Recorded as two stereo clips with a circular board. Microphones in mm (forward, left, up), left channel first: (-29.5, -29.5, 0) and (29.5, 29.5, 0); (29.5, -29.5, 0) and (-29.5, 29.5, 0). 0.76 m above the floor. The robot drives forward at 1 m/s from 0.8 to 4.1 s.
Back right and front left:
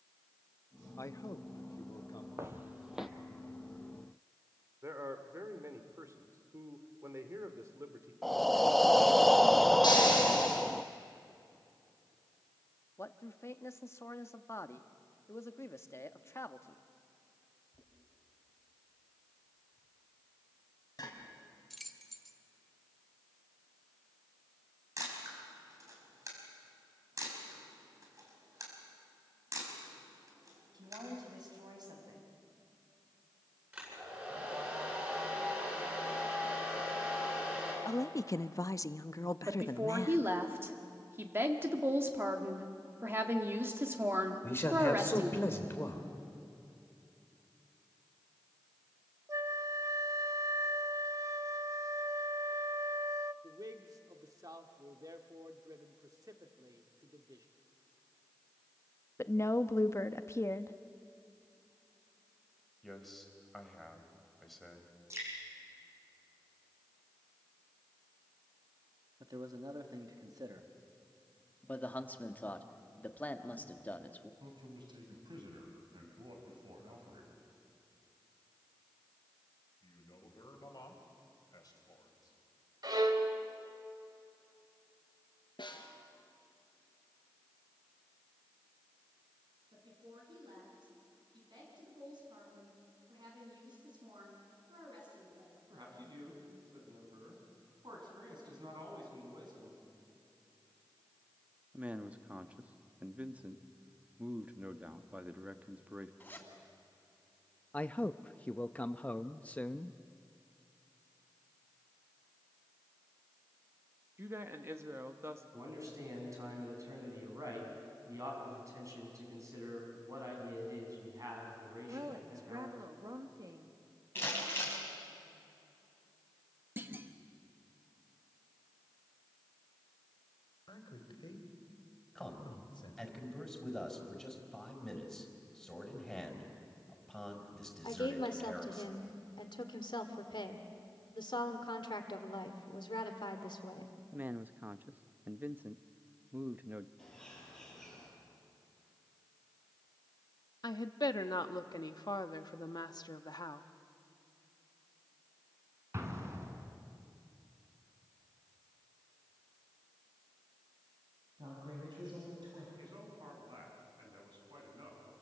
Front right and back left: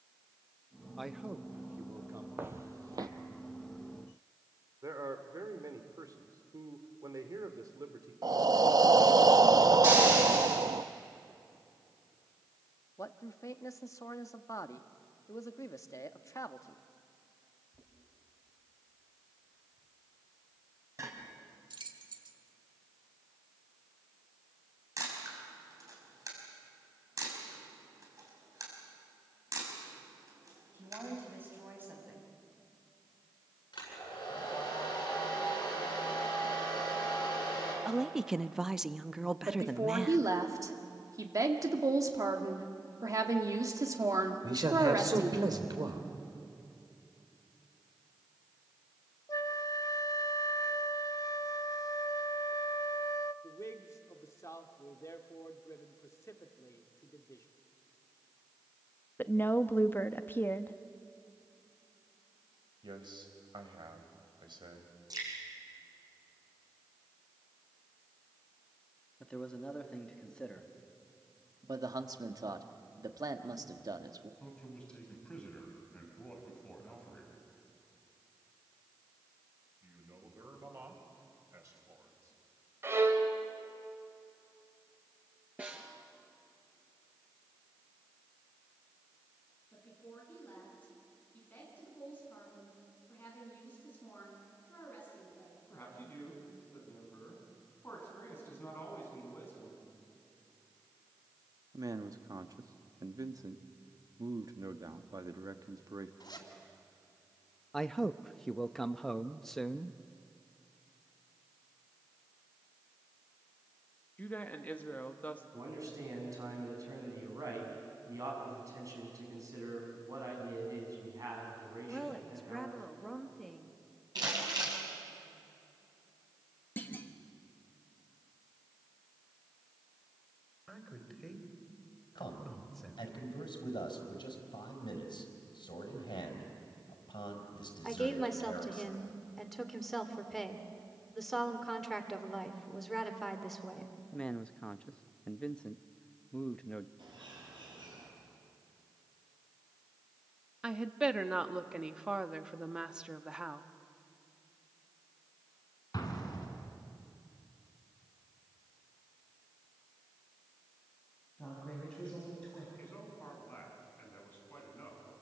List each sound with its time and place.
1.0 s a man speaking: 130° right, 0.6 m; by 2.3 s 170° right, 1.7 m
2.4 s footsteps: 85° left, 1.0 m; by 3.1 s 130° left, 1.2 m
4.8 s a man speaking: 95° left, 1.8 m
8.2 s breathing: 135° left, 0.5 m
9.8 s frying: 170° right, 5 m
13.0 s a man speaking: 85° right, 0.9 m
17.7 s knocking: 175° right, 3.5 m
21.7 s keys jangling: 135° left, 1.7 m
25.0 s a camera shutter: 90° left, 5.5 m
30.7 s a woman speaking: 75° left, 5.5 m
33.7 s a hair dryer: 25° right, 9 m
37.9 s a woman speaking: 145° right, 0.6 m
39.5 s a woman speaking: 100° left, 1.9 m
44.4 s a man speaking: 165° left, 2.5 m
49.3 s a flute: 5° right, 0.5 m
53.4 s a man speaking: 5° left, 1.4 m
59.2 s a woman speaking: 95° right, 0.8 m
62.8 s a man speaking: 135° left, 3 m
65.1 s dripping: 100° left, 6.5 m
69.2 s a man speaking: 30° left, 1.5 m
71.6 s a man speaking: 160° left, 1.4 m
74.4 s a man speaking: 35° left, 4 m
79.8 s a man speaking: 175° right, 4.5 m
82.8 s a violin: 80° left, 2.5 m
85.6 s a snare drum: 155° right, 3 m
89.7 s a woman speaking: 20° left, 7 m
95.7 s a man speaking: 20° left, 6.5 m
101.7 s a man speaking: 115° left, 1.2 m
106.2 s a zipper: 65° right, 3 m
107.7 s a man speaking: 120° right, 0.5 m
114.2 s a woman speaking: 15° left, 1.1 m
115.5 s a man speaking: 90° left, 5.5 m
121.9 s a woman speaking: 40° left, 1.3 m
124.2 s crumpling: 165° left, 6 m
126.8 s a clunk: 5° left, 1.3 m
130.7 s a man speaking: 130° right, 3 m
132.2 s a man speaking: 50° right, 4 m
137.8 s a woman speaking: 130° right, 2 m
144.1 s a man speaking: 15° left, 0.6 m
147.0 s a bird: 140° left, 5.5 m
150.6 s a woman speaking: 145° right, 0.9 m
155.9 s an explosion: 10° right, 2.5 m
161.4 s a woman speaking: 30° left, 5.5 m
162.8 s a man speaking: 20° left, 6.5 m